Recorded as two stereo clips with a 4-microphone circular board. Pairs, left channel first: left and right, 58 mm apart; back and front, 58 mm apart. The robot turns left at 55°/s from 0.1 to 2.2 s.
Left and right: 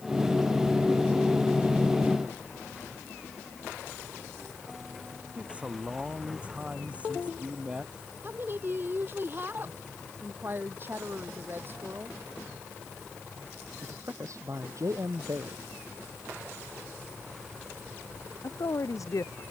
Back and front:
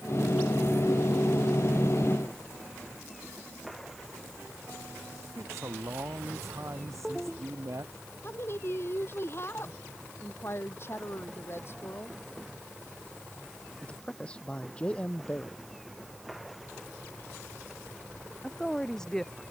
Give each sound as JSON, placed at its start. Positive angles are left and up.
{"t": 5.3, "sound": "a man speaking", "azimuth_deg": -25}
{"t": 8.2, "sound": "a woman speaking", "azimuth_deg": -140}
{"t": 13.8, "sound": "a man speaking", "azimuth_deg": -110}
{"t": 18.4, "sound": "a woman speaking", "azimuth_deg": 100}